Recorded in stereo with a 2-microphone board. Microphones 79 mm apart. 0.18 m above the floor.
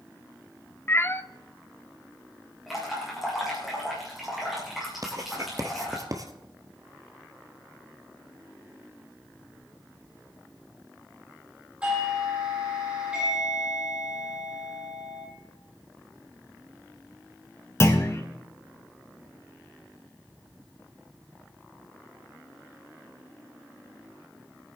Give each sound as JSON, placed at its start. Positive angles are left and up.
{"t": 0.9, "sound": "a cat meowing", "side_deg": 30, "distance_m": 0.6}
{"t": 2.7, "sound": "dripping", "side_deg": 0, "distance_m": 6.5}
{"t": 5.0, "sound": "writing", "side_deg": -50, "distance_m": 1.3}
{"t": 11.8, "sound": "a doorbell", "side_deg": -10, "distance_m": 9.0}
{"t": 17.8, "sound": "a clunk", "side_deg": 35, "distance_m": 1.4}